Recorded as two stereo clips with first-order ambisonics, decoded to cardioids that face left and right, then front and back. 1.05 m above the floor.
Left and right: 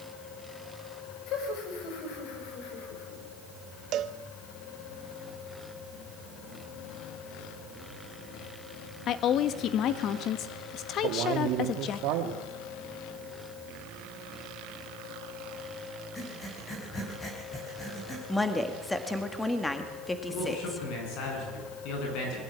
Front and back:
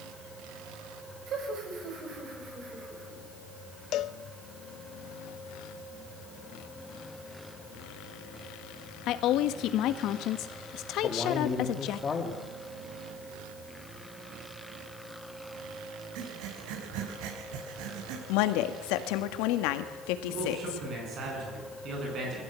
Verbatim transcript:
I always keep my conscience as tight shut up as a jacket. Monday, September twenty-ninth, fifty-six.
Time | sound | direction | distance
1.3 | laughter | 130° left | 6.5 m
3.9 | a cowbell | 45° right | 0.7 m
9.1 | a woman speaking | 40° left | 1.4 m
11.0 | a man speaking | 70° right | 2.5 m
16.1 | breathing | 165° left | 4.5 m
18.3 | a woman speaking | 5° left | 1.9 m
20.3 | a man speaking | 125° left | 9.5 m